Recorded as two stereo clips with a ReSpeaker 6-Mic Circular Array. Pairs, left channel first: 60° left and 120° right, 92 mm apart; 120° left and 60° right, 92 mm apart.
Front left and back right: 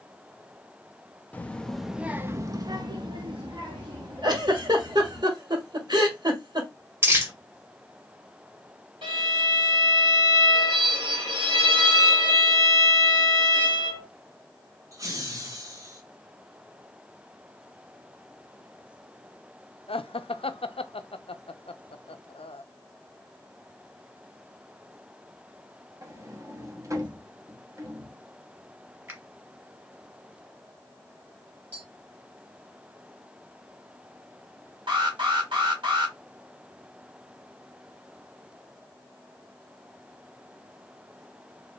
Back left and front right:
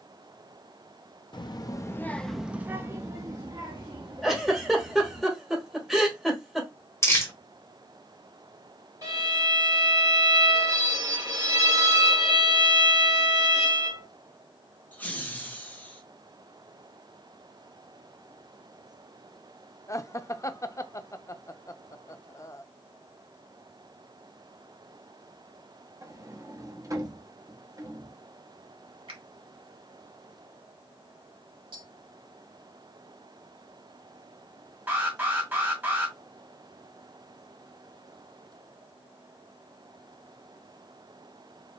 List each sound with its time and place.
1.3 s a child speaking: 130° left, 0.7 m; by 5.2 s 85° right, 1.9 m
4.2 s a giggle: 150° right, 1.6 m
7.0 s crumpling: 175° left, 1.5 m
9.0 s a violin: 105° right, 2.5 m
14.9 s laughter: 170° right, 1.1 m
19.9 s laughter: 65° left, 0.5 m
26.0 s a sliding door: 85° right, 0.7 m
29.1 s a finger snap: 60° right, 2.5 m
31.7 s tapping: 50° right, 1.9 m
34.9 s an alarm: 130° right, 2.0 m